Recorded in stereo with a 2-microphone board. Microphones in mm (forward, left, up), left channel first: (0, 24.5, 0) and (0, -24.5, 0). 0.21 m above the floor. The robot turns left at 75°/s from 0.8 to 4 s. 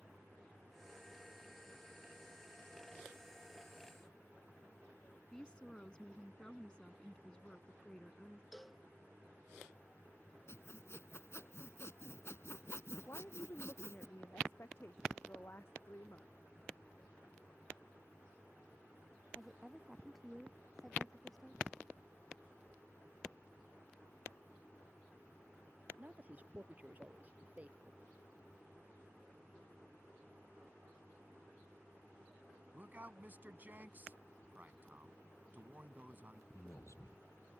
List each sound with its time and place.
5.3 s a woman speaking: 20° left (ahead or behind)
8.5 s a cowbell: centre (ahead or behind)
10.5 s sawing: 60° left (ahead or behind)
13.1 s a woman speaking: 50° left (ahead or behind)
19.4 s a woman speaking: centre (ahead or behind)
26.0 s a man speaking: 30° right (ahead or behind)
32.7 s a man speaking: 35° right (ahead or behind)
36.5 s a man speaking: 65° left (ahead or behind)